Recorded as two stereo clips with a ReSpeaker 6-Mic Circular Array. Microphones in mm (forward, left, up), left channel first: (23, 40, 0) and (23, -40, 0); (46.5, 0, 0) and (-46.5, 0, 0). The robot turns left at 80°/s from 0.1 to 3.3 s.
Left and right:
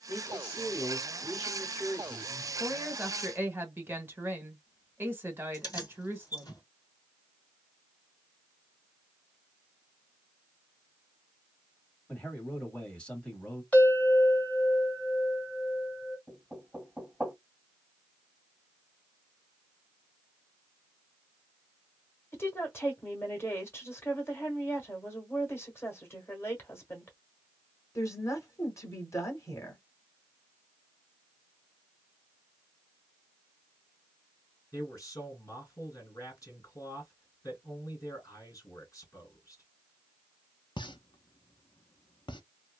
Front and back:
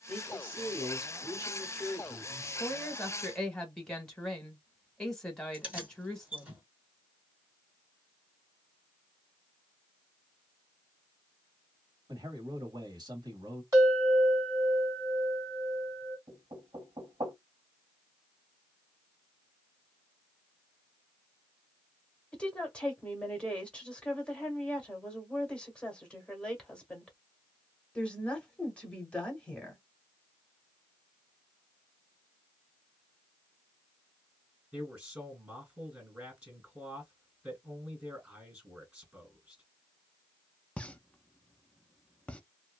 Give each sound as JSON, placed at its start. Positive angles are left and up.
{"t": 0.1, "sound": "a woman speaking", "azimuth_deg": 85, "distance_m": 1.6}
{"t": 2.6, "sound": "a woman speaking", "azimuth_deg": -20, "distance_m": 1.1}
{"t": 5.5, "sound": "keys jangling", "azimuth_deg": 110, "distance_m": 1.5}
{"t": 12.1, "sound": "a man speaking", "azimuth_deg": 160, "distance_m": 1.6}
{"t": 13.7, "sound": "a bell", "azimuth_deg": 155, "distance_m": 1.6}
{"t": 16.3, "sound": "knocking", "azimuth_deg": -175, "distance_m": 1.7}
{"t": 22.3, "sound": "a woman speaking", "azimuth_deg": 70, "distance_m": 1.3}
{"t": 27.9, "sound": "a woman speaking", "azimuth_deg": 75, "distance_m": 1.3}
{"t": 34.7, "sound": "a man speaking", "azimuth_deg": 110, "distance_m": 2.0}
{"t": 40.8, "sound": "a pop", "azimuth_deg": 80, "distance_m": 0.5}